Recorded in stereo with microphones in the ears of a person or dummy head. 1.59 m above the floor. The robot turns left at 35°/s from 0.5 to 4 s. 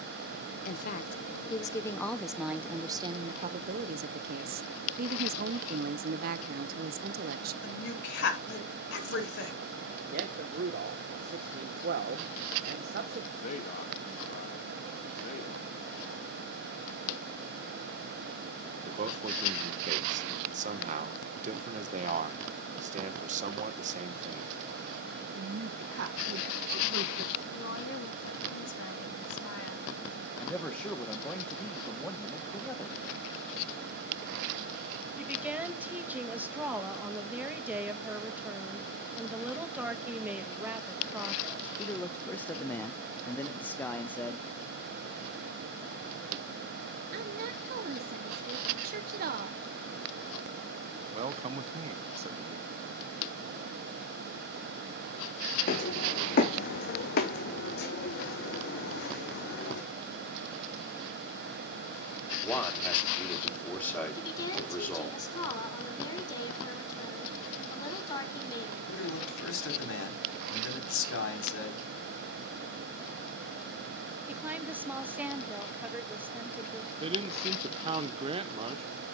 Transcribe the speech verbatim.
In fact, he was giving all his mind to understanding the probabilities of the case, leaving his own feelings in the background to his intellect. The new captain, everything. Yet the Rudolph of sixteen twelve and subsequent Zadok, Zadok. They're both working in the case, and somehow, different as they are, stand for somewhat the same thing. The new captain, everything. The lawyer looked up from his writing and smiled. I'm never sure what I'm going to be from one minute to another. He began teaching Estralla on the very day of her return, and the little darky made rapid progress. Peter looked first at the man, and then at the sky and said, I'm not going to Sunday school or church at all. Well, come with me, said the boy. One has to do with the foresight of resolve. Estralla on the very day of her return, and the little darky made it. Peter looked first at the man, and then at the sky and said, He climbed a small sand hill covered with stunted bushes. They didn't seem to pound Grant much.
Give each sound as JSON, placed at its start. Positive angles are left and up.
{"t": 0.7, "sound": "a woman speaking", "azimuth_deg": 60, "distance_m": 1.2}
{"t": 7.6, "sound": "a woman speaking", "side_deg": 70, "distance_m": 7.0}
{"t": 10.1, "sound": "a man speaking", "side_deg": -60, "distance_m": 1.5}
{"t": 13.4, "sound": "a man speaking", "side_deg": 50, "distance_m": 2.0}
{"t": 18.9, "sound": "a man speaking", "side_deg": -45, "distance_m": 1.5}
{"t": 25.4, "sound": "a woman speaking", "side_deg": -70, "distance_m": 1.6}
{"t": 27.5, "sound": "a woman speaking", "side_deg": 80, "distance_m": 3.5}
{"t": 30.4, "sound": "a man speaking", "side_deg": 10, "distance_m": 1.2}
{"t": 35.2, "sound": "a woman speaking", "side_deg": -10, "distance_m": 2.5}
{"t": 41.8, "sound": "a man speaking", "side_deg": 10, "distance_m": 0.6}
{"t": 47.1, "sound": "a woman speaking", "side_deg": -55, "distance_m": 1.1}
{"t": 51.1, "sound": "a man speaking", "side_deg": -35, "distance_m": 0.9}
{"t": 55.7, "sound": "footsteps", "side_deg": 45, "distance_m": 3.5}
{"t": 62.4, "sound": "a man speaking", "side_deg": 10, "distance_m": 3.5}
{"t": 64.2, "sound": "a woman speaking", "side_deg": 25, "distance_m": 6.5}
{"t": 68.9, "sound": "a man speaking", "side_deg": 90, "distance_m": 5.0}
{"t": 74.3, "sound": "a woman speaking", "side_deg": -10, "distance_m": 1.1}
{"t": 77.0, "sound": "a man speaking", "side_deg": -35, "distance_m": 1.2}